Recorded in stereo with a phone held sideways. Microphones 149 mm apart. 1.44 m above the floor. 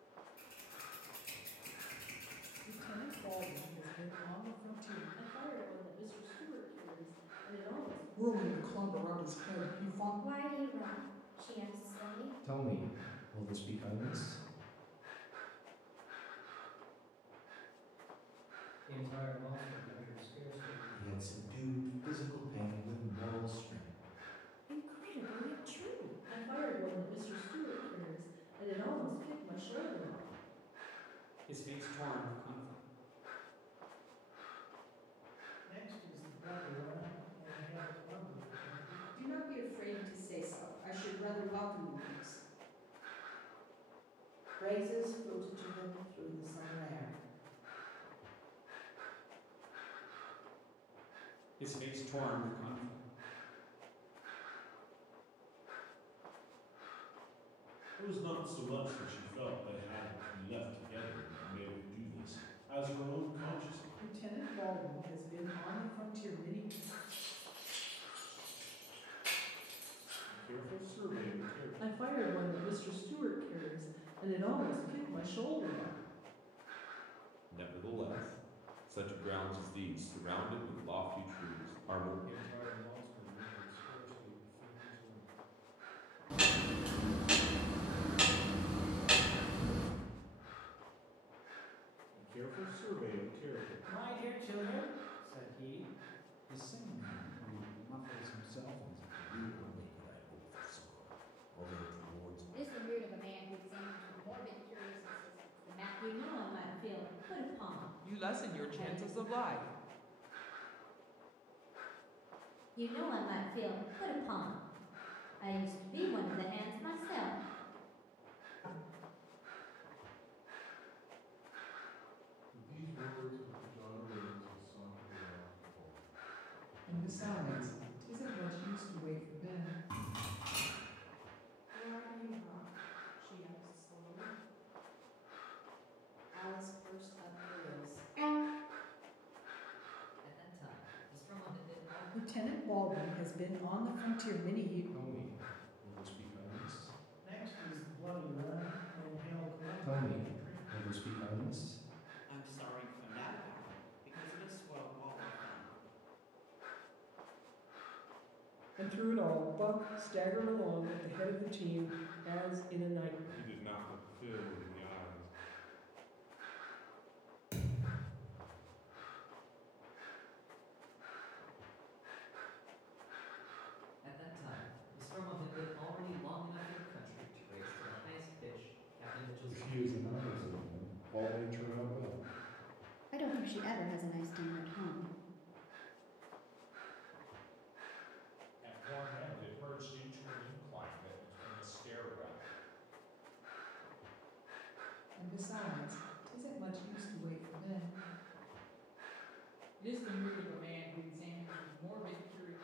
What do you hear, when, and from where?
0.4 s scissors: 80° left, 0.8 m
2.7 s a woman speaking: 60° left (ahead or behind), 0.6 m
5.2 s a woman speaking: 35° right (ahead or behind), 0.9 m
8.2 s a woman speaking: 40° right (ahead or behind), 0.9 m
10.2 s a woman speaking: 60° right (ahead or behind), 1.5 m
12.4 s a man speaking: 20° left (ahead or behind), 0.9 m
18.9 s a man speaking: 55° right (ahead or behind), 1.8 m
20.9 s a man speaking: 30° left (ahead or behind), 1.2 m
24.7 s a woman speaking: 50° right (ahead or behind), 0.6 m
26.3 s a woman speaking: 60° right (ahead or behind), 0.9 m
31.5 s a man speaking: 45° right (ahead or behind), 1.0 m
35.7 s a man speaking: 80° right, 1.7 m
39.2 s a woman speaking: 70° left (ahead or behind), 0.9 m
44.6 s a woman speaking: 50° right (ahead or behind), 2.0 m
51.6 s a man speaking: 45° left (ahead or behind), 0.9 m
58.0 s a man speaking: 60° right (ahead or behind), 1.6 m
64.0 s a woman speaking: 5° left (ahead or behind), 1.7 m
66.7 s keys jangling: 10° right (ahead or behind), 1.8 m
70.3 s a man speaking: 70° right (ahead or behind), 1.1 m
71.8 s a woman speaking: 30° right (ahead or behind), 0.6 m
77.5 s a man speaking: 45° right (ahead or behind), 0.7 m
82.2 s a man speaking: 85° right, 0.8 m
86.3 s ticking: 5° right (ahead or behind), 0.6 m
92.1 s a man speaking: 85° right, 1.3 m
93.9 s a man speaking: 15° left (ahead or behind), 1.3 m
96.5 s a man speaking: 30° left (ahead or behind), 0.6 m
99.2 s a man speaking: 25° left (ahead or behind), 0.7 m
102.5 s a woman speaking: centre (ahead or behind), 0.6 m
106.0 s a woman speaking: 10° right (ahead or behind), 0.9 m
108.0 s a woman speaking: 5° left (ahead or behind), 0.6 m
112.8 s a woman speaking: 15° left (ahead or behind), 0.9 m
118.6 s knocking: 75° right (ahead or behind), 1.9 m
122.5 s a man speaking: 65° right (ahead or behind), 1.7 m
126.9 s a woman speaking: 65° right (ahead or behind), 1.2 m
129.9 s a rattle: 30° left (ahead or behind), 1.0 m
131.7 s a woman speaking: 15° left (ahead or behind), 0.9 m
136.3 s a woman speaking: 15° right (ahead or behind), 1.0 m
138.2 s a violin: 85° right, 0.7 m
140.2 s a man speaking: 75° right (ahead or behind), 1.8 m
142.1 s a woman speaking: 70° left (ahead or behind), 0.6 m
144.9 s a man speaking: centre (ahead or behind), 1.0 m
147.2 s a man speaking: 5° right (ahead or behind), 1.8 m
149.8 s a man speaking: 10° left (ahead or behind), 1.0 m
152.3 s a woman speaking: 55° left (ahead or behind), 0.7 m
158.8 s a woman speaking: 50° right (ahead or behind), 0.6 m
163.2 s a man speaking: 60° left (ahead or behind), 0.7 m
167.5 s a thud: 15° right (ahead or behind), 0.9 m
174.0 s a man speaking: 50° right (ahead or behind), 1.4 m
179.5 s a man speaking: 80° right, 0.9 m
183.1 s a woman speaking: 65° left (ahead or behind), 0.5 m
188.6 s a man speaking: 20° right (ahead or behind), 1.5 m
195.2 s a woman speaking: 30° right (ahead or behind), 0.9 m
199.8 s a woman speaking: 35° right (ahead or behind), 0.8 m